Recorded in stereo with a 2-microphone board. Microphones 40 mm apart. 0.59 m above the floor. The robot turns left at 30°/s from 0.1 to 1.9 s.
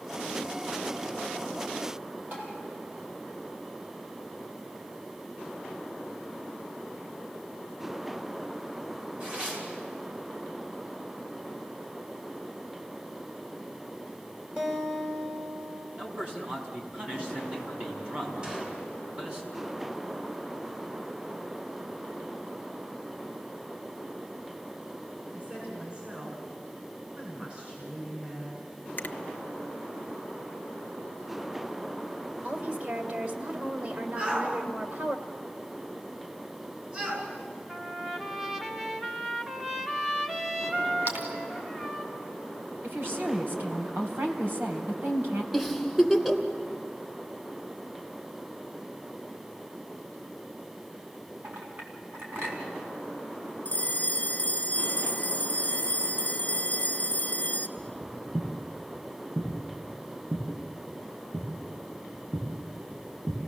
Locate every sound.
2.3 s tapping: 50° right (ahead or behind), 5.5 m
9.2 s tearing paper: 35° right (ahead or behind), 5.5 m
14.6 s a guitar: 20° right (ahead or behind), 3.5 m
16.0 s a man speaking: 40° right (ahead or behind), 5 m
18.4 s a gunshot: 25° right (ahead or behind), 4.5 m
25.3 s a woman speaking: 30° right (ahead or behind), 5.5 m
29.0 s a finger snap: 55° left (ahead or behind), 0.7 m
32.4 s a woman speaking: 50° right (ahead or behind), 2.5 m
34.2 s a shout: 25° right (ahead or behind), 7.5 m
37.7 s a trumpet: 10° right (ahead or behind), 1.5 m
41.0 s a splash: 65° right (ahead or behind), 3.5 m
42.8 s a woman speaking: 60° right (ahead or behind), 3.5 m
45.5 s a giggle: centre (ahead or behind), 2.5 m
51.4 s a clink: 75° right (ahead or behind), 4 m
53.6 s a bell: 45° left (ahead or behind), 1.2 m
57.8 s footsteps: 40° right (ahead or behind), 2.5 m; by 63.5 s 55° right (ahead or behind), 6.5 m